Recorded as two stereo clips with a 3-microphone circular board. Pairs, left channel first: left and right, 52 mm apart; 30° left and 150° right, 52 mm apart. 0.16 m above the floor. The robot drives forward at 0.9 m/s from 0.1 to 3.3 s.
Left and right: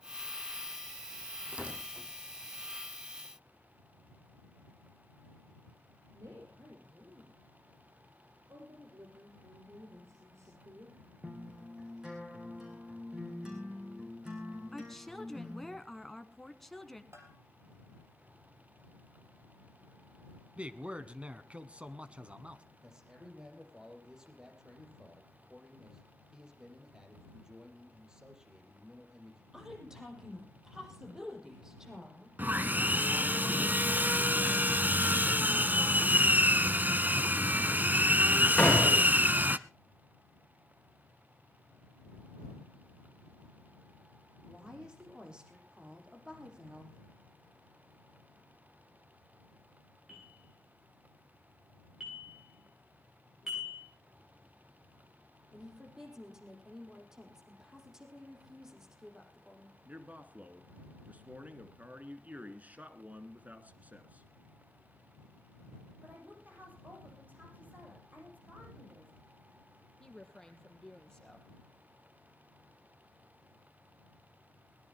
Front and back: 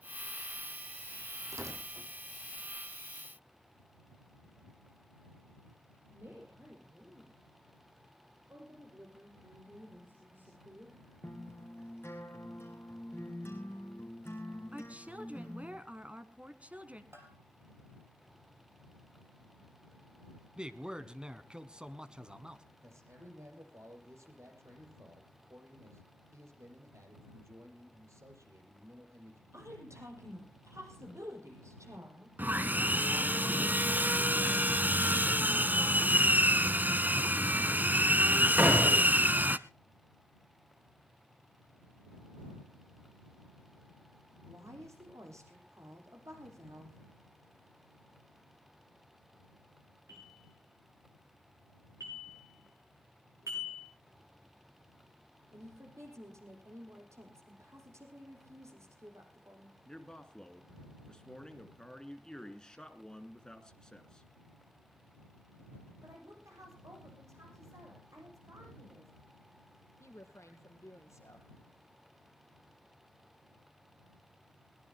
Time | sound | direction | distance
1.5 | tearing paper | 155° right | 7 m
6.1 | a woman speaking | 105° right | 6 m
11.2 | a guitar | 15° right | 4 m
14.7 | a woman speaking | 170° left | 1.5 m
17.1 | a bell | 120° right | 4.5 m
20.6 | a man speaking | 105° right | 1.1 m
22.8 | a man speaking | 165° right | 6 m
29.5 | a woman speaking | 170° right | 7 m
32.4 | sawing | 120° right | 0.7 m
38.6 | a gunshot | 160° left | 9.5 m
44.5 | a woman speaking | 165° right | 6.5 m
50.1 | a bell | 170° right | 9 m
55.5 | a woman speaking | 170° right | 6 m
59.9 | a man speaking | 45° right | 2.5 m
66.0 | a woman speaking | 145° right | 9 m
70.0 | a woman speaking | 10° left | 3.5 m